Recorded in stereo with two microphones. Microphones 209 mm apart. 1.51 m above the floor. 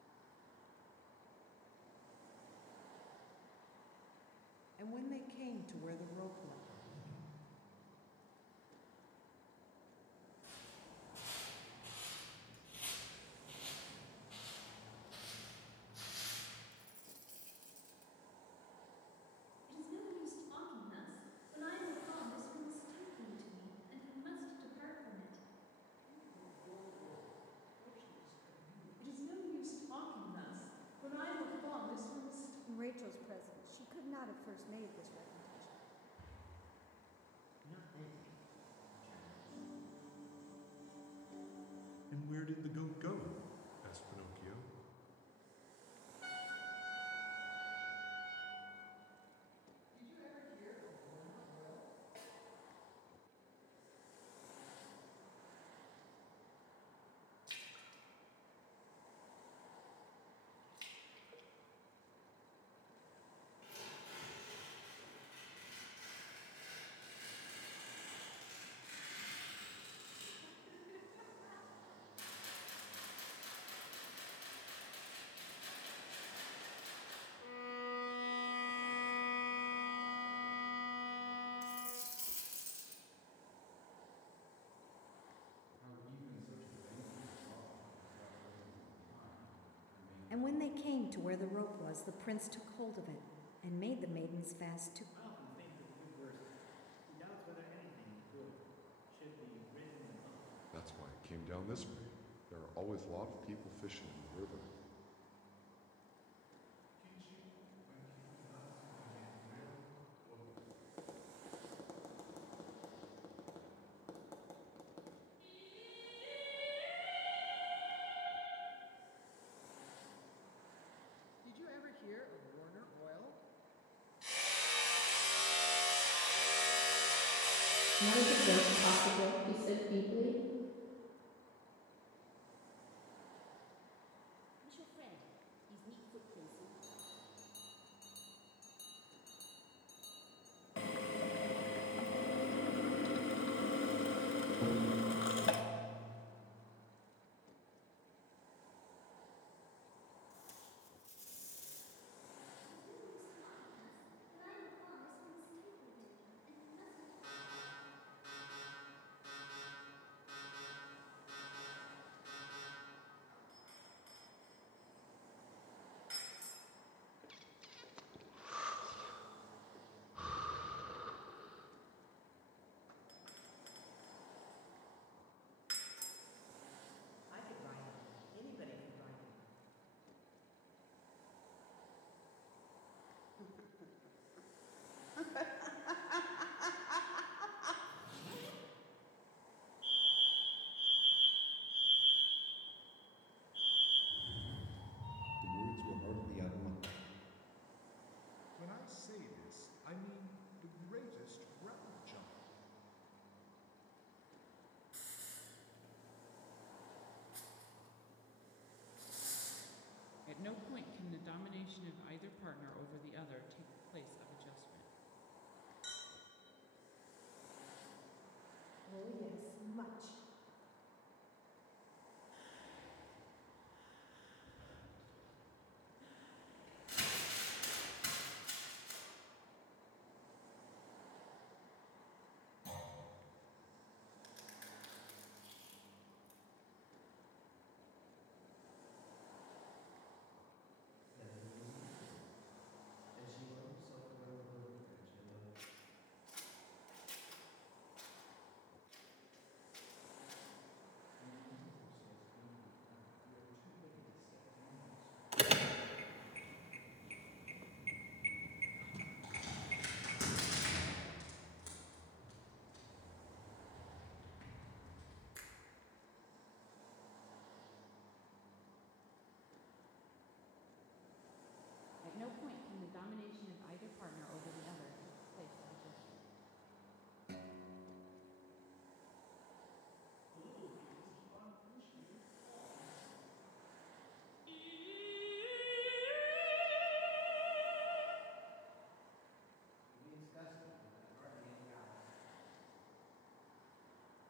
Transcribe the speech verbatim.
And when they came to where the rope lay, Rachel's present, she could not have first made this recommendation. Not anything. And where did the goat go? Asked Pinocchio. Did you ever hear of a horned whale? And when they came to where the rope was, the prince took hold of it and made the maidens fast to. I often think of good verses. He doubts whether anything good should be written in the book. That's why it came down this way. There are always a lot of people fishing in the river. Did you ever hear of Warner Oil? How is it just possible? He said feebly. Who's your friend? These neat footprints. Anybody can ride it. The words were hardly out of my mouth. When I say this, I mean the greatest ground jump. At no point can the domination of either partner over the other take the place of adjustment. Oh yes, much. At no point can the domination of either partner over the other take place of adjustment.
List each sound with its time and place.
4.8 s a woman speaking: 45° left (ahead or behind), 0.6 m
6.7 s a drawer: 30° left (ahead or behind), 1.9 m
10.4 s footsteps: 10° left (ahead or behind), 2 m; by 16.6 s centre (ahead or behind), 3 m
16.7 s a dropped coin: 35° right (ahead or behind), 0.9 m
19.7 s a woman speaking: 55° right (ahead or behind), 2.5 m
26.1 s a man speaking: 45° left (ahead or behind), 2.5 m
29.0 s a woman speaking: 15° right (ahead or behind), 2.5 m
32.7 s a woman speaking: 15° right (ahead or behind), 0.6 m
36.2 s breathing: 75° right (ahead or behind), 1.0 m
37.6 s a man speaking: 25° left (ahead or behind), 1.2 m
39.5 s a piano: 15° right (ahead or behind), 4 m
42.1 s a man speaking: 80° left, 0.7 m
46.2 s a trumpet: 80° left, 2.5 m
49.9 s a woman speaking: 75° right (ahead or behind), 3.5 m
52.1 s a snare drum: 45° right (ahead or behind), 1.6 m
57.5 s a splash: 20° right (ahead or behind), 0.9 m
63.6 s tearing paper: 50° right (ahead or behind), 3 m
70.4 s laughter: 55° left (ahead or behind), 2.5 m
72.2 s a rattle: 55° left (ahead or behind), 3.5 m
77.4 s a violin: 65° left (ahead or behind), 0.6 m
81.6 s a dropped coin: 15° right (ahead or behind), 1.3 m
85.8 s a man speaking: 35° right (ahead or behind), 4 m
90.3 s a woman speaking: 50° left (ahead or behind), 0.5 m
95.1 s a man speaking: 70° left (ahead or behind), 1.8 m
100.7 s a man speaking: 5° right (ahead or behind), 0.8 m
107.0 s a man speaking: centre (ahead or behind), 4.5 m
110.5 s tapping: 10° left (ahead or behind), 0.8 m
115.4 s singing: 35° right (ahead or behind), 4.5 m
121.4 s a woman speaking: 70° left (ahead or behind), 0.5 m
124.2 s hammering: centre (ahead or behind), 3 m
128.0 s a woman speaking: 40° left (ahead or behind), 1.2 m
134.6 s a woman speaking: 25° right (ahead or behind), 0.8 m
136.8 s a bell: 45° left (ahead or behind), 1.1 m
140.8 s a drill: 65° left (ahead or behind), 0.5 m
144.6 s a piano: 15° right (ahead or behind), 1.7 m
150.3 s tape being pulled: 30° left (ahead or behind), 1.3 m
152.7 s a woman speaking: 35° left (ahead or behind), 3.5 m
157.2 s an alarm: 50° right (ahead or behind), 4.5 m
163.3 s a doorbell: 70° right (ahead or behind), 4 m
167.2 s breathing: 5° right (ahead or behind), 0.6 m
172.9 s a doorbell: 85° right, 0.9 m
177.3 s a man speaking: 65° left (ahead or behind), 2.0 m
183.4 s laughter: 15° left (ahead or behind), 0.9 m
187.9 s a zipper: centre (ahead or behind), 1.7 m
189.8 s a fire alarm: 20° left (ahead or behind), 4 m
194.1 s a cat meowing: 5° right (ahead or behind), 3.5 m
195.4 s a man speaking: 35° left (ahead or behind), 0.9 m
196.8 s a microwave: 25° left (ahead or behind), 1.2 m
198.6 s a man speaking: 55° left (ahead or behind), 0.8 m
204.9 s a hiss: 65° right (ahead or behind), 1.1 m
210.3 s a woman speaking: 55° left (ahead or behind), 0.6 m
215.8 s a clink: 55° right (ahead or behind), 1.7 m
218.9 s a woman speaking: 15° left (ahead or behind), 2.0 m
222.3 s whispering: 60° left (ahead or behind), 2 m
226.9 s crumpling: 80° right, 2.5 m
232.7 s a clunk: 45° left (ahead or behind), 4 m
234.2 s a crack: 65° right (ahead or behind), 1.6 m
241.1 s a man speaking: 25° left (ahead or behind), 3 m
245.6 s scissors: 5° left (ahead or behind), 1.4 m
251.2 s a man speaking: 55° left (ahead or behind), 1.9 m
255.3 s an alarm: 30° right (ahead or behind), 0.6 m
259.2 s a crack: 70° left (ahead or behind), 2.5 m
265.4 s a finger snap: 70° right (ahead or behind), 1.2 m
272.0 s a woman speaking: 5° left (ahead or behind), 0.8 m
277.3 s a guitar: 45° right (ahead or behind), 0.6 m
280.3 s a man speaking: 45° left (ahead or behind), 4.5 m
284.5 s singing: 20° left (ahead or behind), 0.7 m
289.9 s a man speaking: 10° left (ahead or behind), 2.5 m